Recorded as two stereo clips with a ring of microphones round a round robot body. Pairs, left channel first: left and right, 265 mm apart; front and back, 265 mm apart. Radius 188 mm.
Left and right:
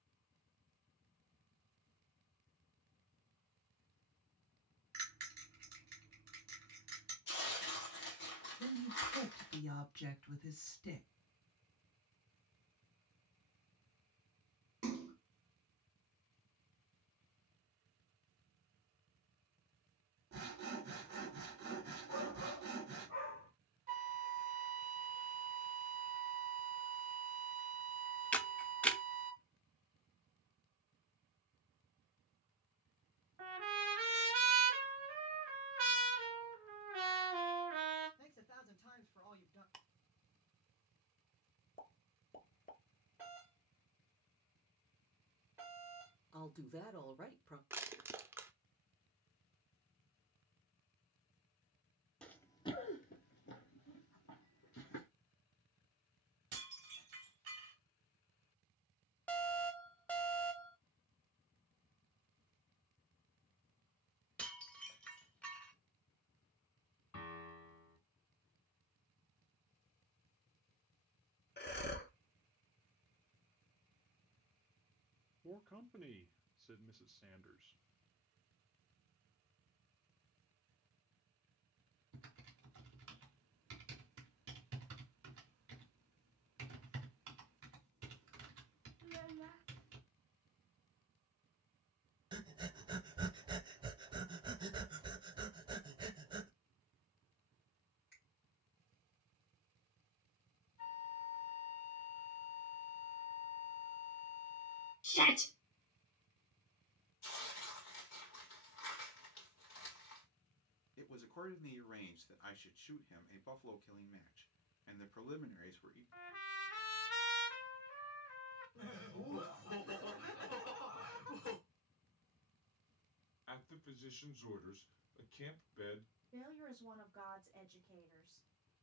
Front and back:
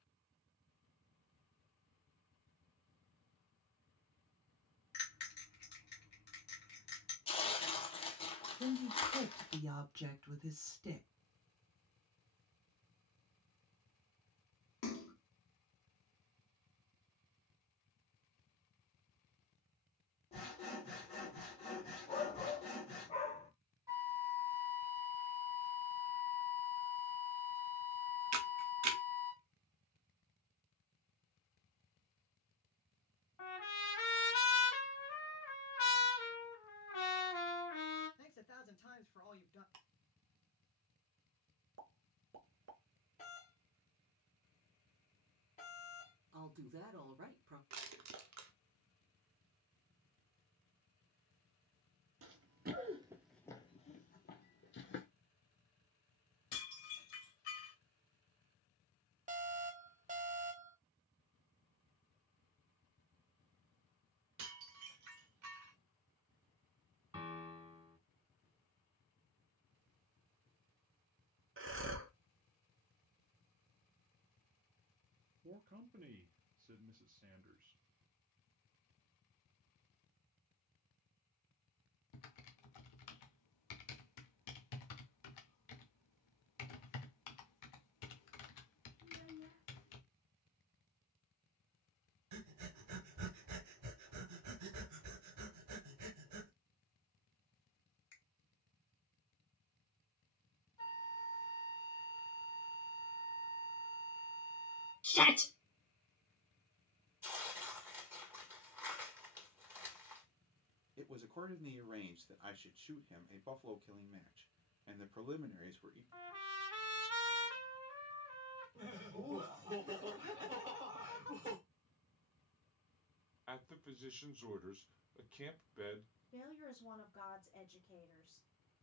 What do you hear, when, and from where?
4.9 s a bell: 40° right, 1.8 m
7.3 s tearing paper: 60° left, 0.9 m
8.6 s a woman speaking: 105° left, 2.5 m
14.8 s a splash: 30° right, 1.2 m
20.3 s sawing: 60° right, 1.2 m
22.1 s a shout: 60° left, 0.8 m
23.9 s a flute: 115° right, 0.7 m
28.3 s a camera shutter: 175° left, 0.7 m
33.4 s a trumpet: 50° right, 1.5 m
38.2 s a man speaking: 15° left, 1.6 m
39.7 s ticking: straight behind, 0.9 m
41.8 s a pop: 155° left, 0.9 m
43.2 s a doorbell: 15° right, 1.6 m
46.3 s a woman speaking: 175° left, 1.1 m
47.7 s crushing: 170° right, 0.6 m
52.2 s running footsteps: 175° left, 0.8 m; by 55.1 s 45° left, 1.4 m
56.5 s dishes clattering: 35° right, 1.6 m
59.3 s an alarm: 170° left, 0.7 m
64.4 s dishes clattering: 175° left, 1.1 m
67.1 s a piano: 110° left, 2.5 m
71.6 s breathing: 140° left, 0.9 m
75.4 s a man speaking: straight behind, 0.6 m
82.1 s typing on a keyboard: 35° right, 0.6 m
89.0 s a child speaking: 115° right, 0.6 m
92.3 s breathing: 165° right, 0.7 m
98.1 s a finger snap: 25° left, 2 m
100.8 s a flute: 75° left, 1.5 m
105.0 s a shout: 80° left, 0.7 m
107.2 s tearing paper: 100° left, 1.8 m
111.0 s a man speaking: 110° left, 1.0 m
116.1 s a trumpet: 110° left, 2.5 m
118.8 s laughter: 110° left, 2.5 m
123.5 s a man speaking: 95° left, 1.4 m
126.3 s a woman speaking: 30° right, 1.2 m